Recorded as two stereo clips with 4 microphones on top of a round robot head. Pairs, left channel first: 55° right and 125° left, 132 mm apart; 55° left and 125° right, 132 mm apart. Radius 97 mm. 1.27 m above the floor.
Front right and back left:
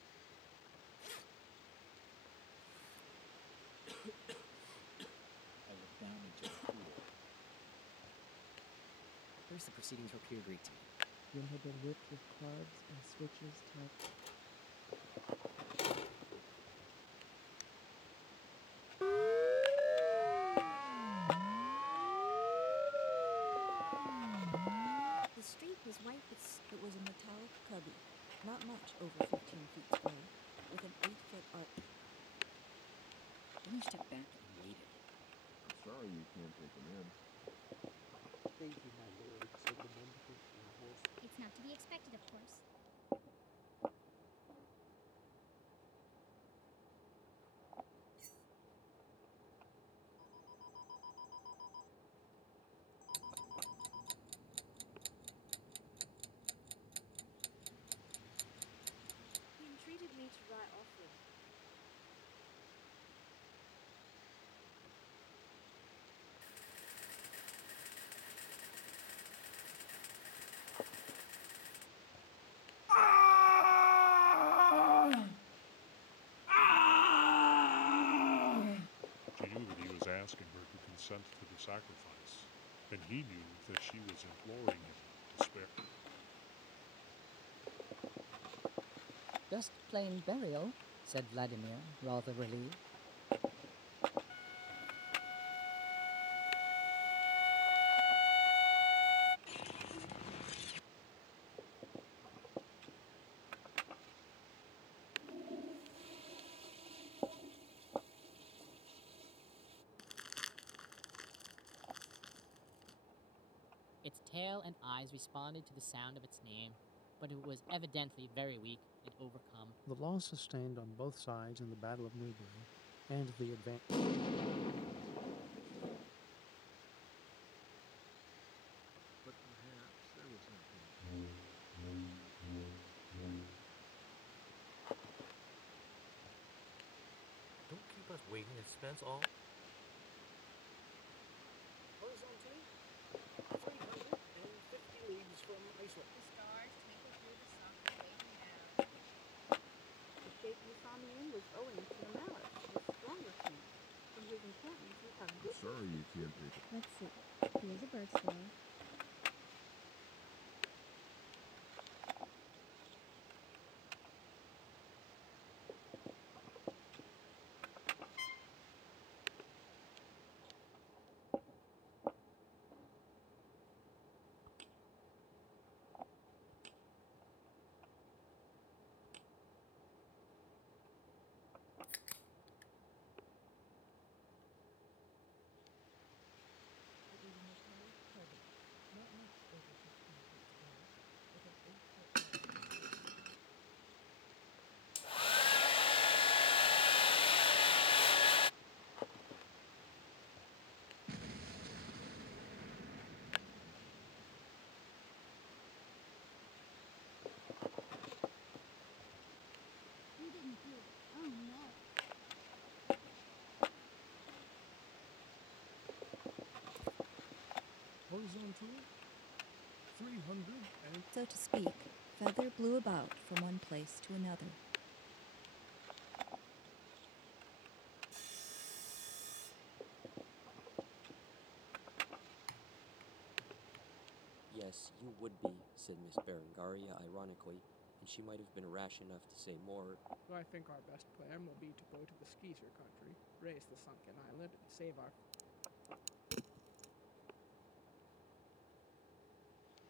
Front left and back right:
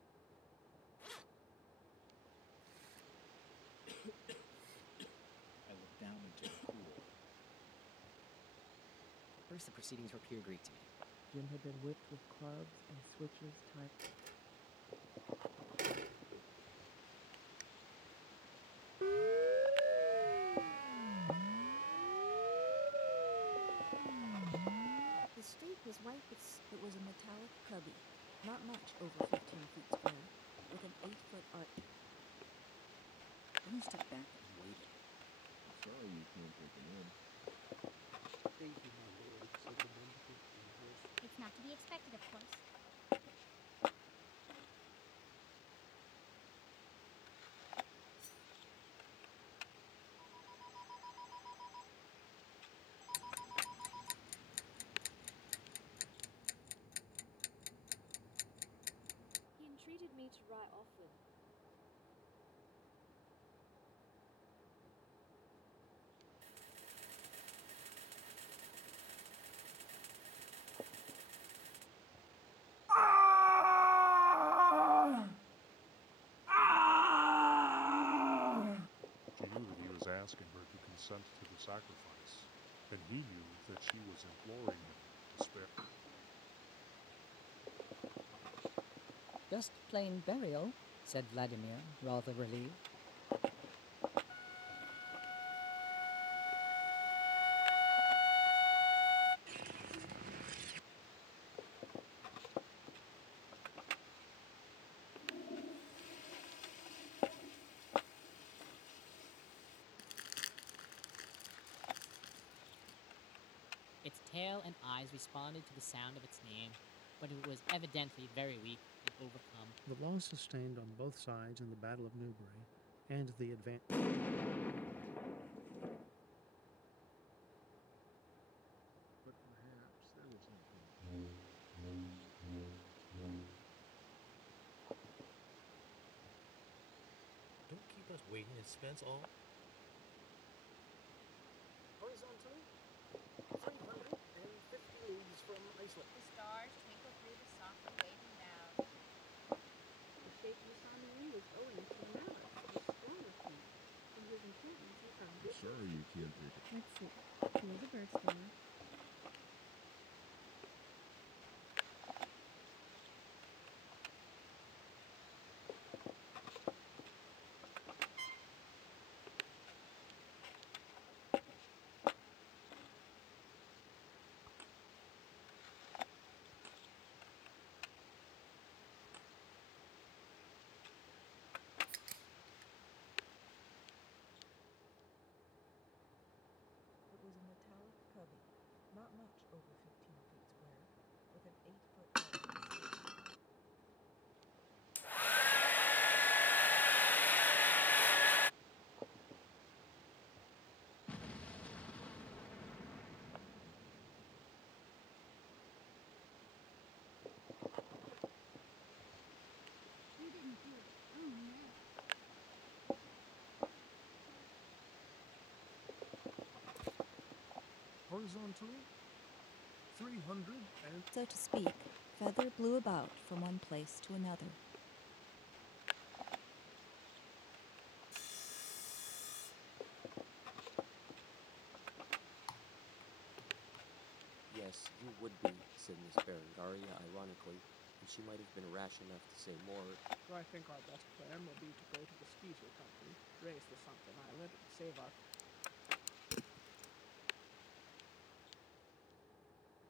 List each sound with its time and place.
1.0 s keys jangling: 20° right; by 4.9 s 140° right
3.9 s a cough: 35° left
5.7 s a man speaking: 85° left
9.5 s a man speaking: 35° right
11.3 s a woman speaking: 50° right
14.0 s a door slam: 100° right
19.0 s a siren: 145° right; by 25.3 s 155° right
25.4 s a woman speaking: 60° right
26.7 s a woman speaking: 175° left
31.8 s a thud: 90° right
33.6 s a man speaking: 15° right
35.6 s a man speaking: 125° right
38.6 s a woman speaking: 120° right
41.2 s a woman speaking: 150° left
48.2 s cutlery clinking: 115° left
50.2 s a phone ringing: 35° right
53.1 s ticking: 75° left
59.6 s a woman speaking: 75° right
66.4 s a camera shutter: 80° right
72.9 s a scream: 55° right
79.4 s a man speaking: 70° right
85.8 s a piano: 170° left
89.5 s a man speaking: 85° left
94.3 s a flute: 5° right
99.5 s a whoosh: 100° right
105.2 s a toilet flushing: 80° left
110.0 s crumpling: 35° left
114.0 s a man speaking: 85° left
119.9 s a man speaking: 115° right
123.9 s an explosion: 15° right
129.2 s a man speaking: 140° right
131.0 s a whoosh: 65° right
137.7 s a man speaking: 155° right
142.0 s a man speaking: 170° left
146.1 s a woman speaking: 140° left
150.2 s a woman speaking: 130° right
155.4 s a man speaking: 125° right
156.7 s a woman speaking: 120° right
168.2 s a trumpet: 85° right
174.5 s a crack: 160° left
181.8 s a crack: 130° right
187.1 s a woman speaking: 145° left
192.2 s breaking glass: 150° left
194.9 s a hair dryer: 20° right
201.1 s an explosion: 135° left
210.2 s a woman speaking: 115° right
216.8 s tearing paper: 145° left
218.1 s a man speaking: 145° left
221.1 s a woman speaking: 100° left
228.1 s sawing: 90° left
232.5 s typing on a keyboard: 115° left
234.5 s a man speaking: 175° left
240.3 s a woman speaking: 35° right
245.3 s a crack: 85° left